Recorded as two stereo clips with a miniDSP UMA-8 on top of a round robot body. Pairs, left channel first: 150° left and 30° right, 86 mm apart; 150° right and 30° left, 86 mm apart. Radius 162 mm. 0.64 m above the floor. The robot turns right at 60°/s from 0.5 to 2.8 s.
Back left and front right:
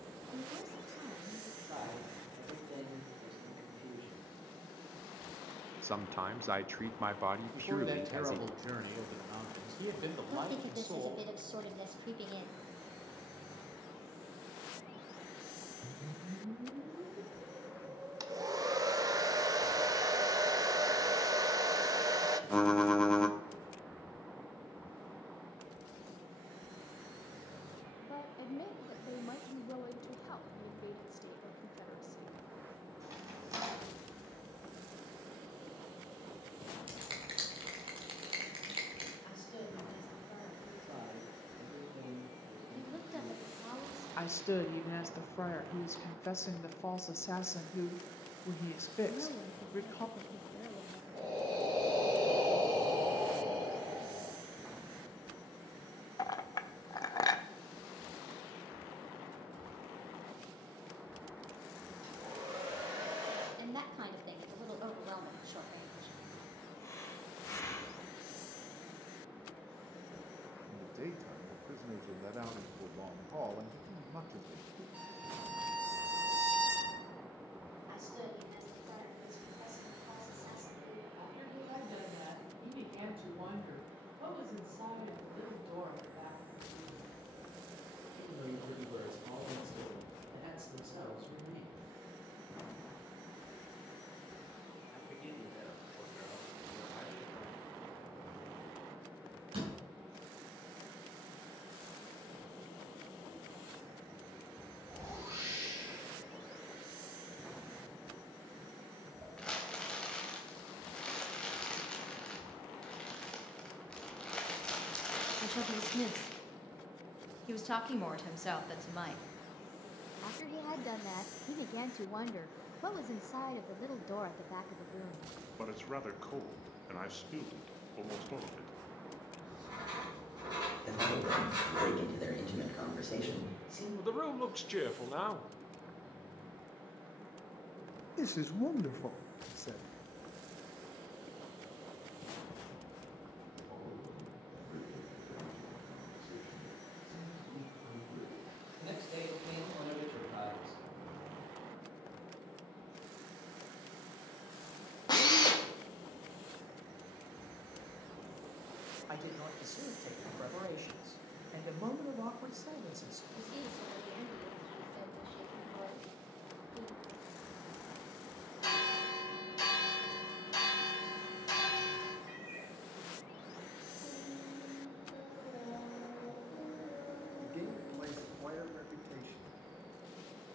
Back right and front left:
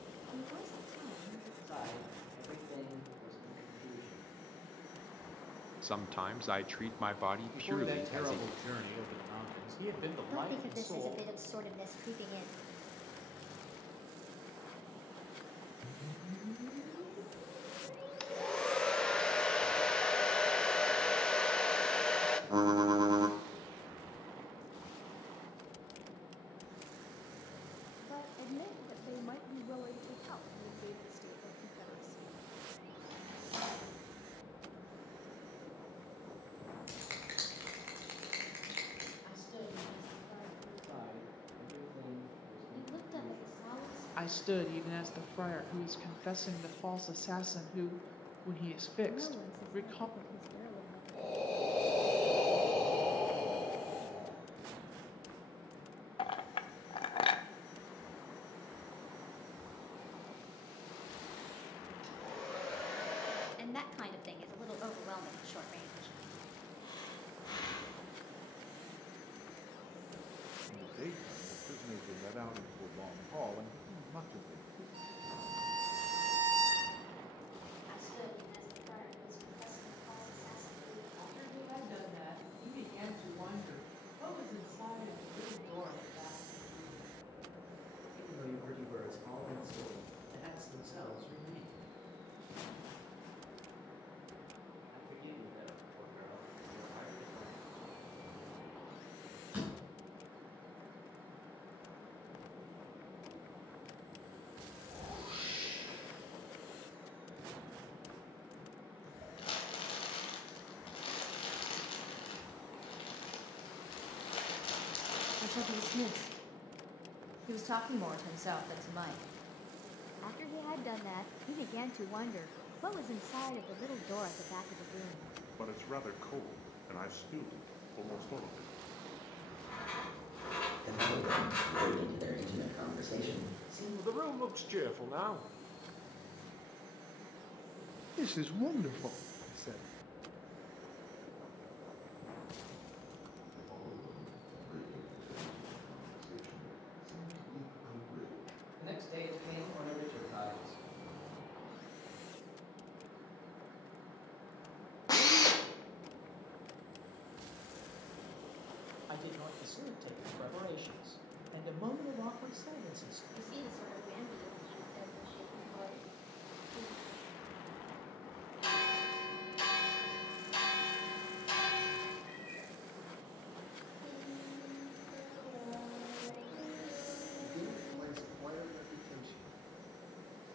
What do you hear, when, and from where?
0.3 s a woman speaking: 10° right, 1.3 m; by 1.5 s 50° left, 1.3 m
1.6 s a man speaking: 85° right, 2.5 m; by 4.3 s 15° right, 2.5 m
5.8 s a man speaking: 30° right, 0.5 m
7.5 s a man speaking: 5° right, 1.3 m
10.3 s a woman speaking: 25° right, 1.5 m
15.8 s a whoosh: 30° right, 0.9 m
18.2 s a hair dryer: 70° right, 0.8 m
22.5 s typing on a keyboard: 65° left, 0.8 m
28.0 s a woman speaking: 175° left, 0.8 m
33.0 s a crack: 20° left, 3.5 m
36.9 s a finger snap: 35° right, 3 m
39.2 s a woman speaking: 175° left, 4 m
40.8 s a man speaking: 5° right, 1.7 m
42.7 s a woman speaking: 120° right, 2 m
44.2 s a woman speaking: 150° left, 1.1 m
49.1 s a woman speaking: 150° right, 0.9 m
51.1 s breathing: 60° right, 7 m
56.2 s a clink: 165° right, 0.5 m
62.0 s a hair dryer: 70° right, 5 m
63.6 s a woman speaking: 65° right, 1.5 m
66.8 s breathing: 160° right, 1.8 m
70.7 s a man speaking: 20° right, 1.0 m
74.9 s a violin: 45° left, 2.5 m
77.9 s a woman speaking: 75° right, 5 m
81.2 s a woman speaking: 35° right, 5 m
88.2 s a man speaking: 45° right, 6.5 m
94.9 s a man speaking: 65° left, 3.5 m
99.5 s a door slam: 40° right, 6 m
104.9 s a whoosh: 25° left, 3.5 m
109.4 s crumpling: 130° right, 1.2 m
115.4 s a woman speaking: 65° left, 1.5 m
120.2 s a woman speaking: 175° left, 0.6 m
125.6 s a man speaking: 125° right, 1.2 m
129.4 s writing: 75° right, 4 m
130.8 s a man speaking: 70° left, 4 m
134.0 s a man speaking: 65° left, 0.9 m
138.2 s a man speaking: 105° left, 0.8 m
143.5 s a man speaking: 60° right, 5 m
148.8 s a man speaking: 20° right, 3.5 m
155.1 s a drill: 175° left, 1.8 m
159.1 s a man speaking: 15° left, 1.4 m
163.3 s a woman speaking: 45° right, 5 m
168.6 s a bell: 165° right, 3 m
172.3 s a cat meowing: 75° right, 3 m
174.0 s singing: 125° left, 2.5 m
177.4 s a man speaking: 30° left, 1.7 m